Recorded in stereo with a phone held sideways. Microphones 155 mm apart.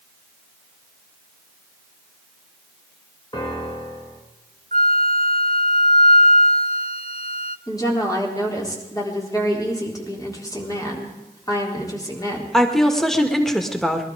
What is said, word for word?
In general, I have noticed that it is very easy to be an interesting man. I am an interesting man. I feel such an interest about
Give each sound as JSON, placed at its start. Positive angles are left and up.
{"t": 3.3, "sound": "a piano", "side_deg": 25, "distance_m": 2.5}
{"t": 4.7, "sound": "a flute", "side_deg": -60, "distance_m": 0.9}
{"t": 7.7, "sound": "a woman speaking", "side_deg": 20, "distance_m": 4.0}
{"t": 12.5, "sound": "a woman speaking", "side_deg": 5, "distance_m": 1.8}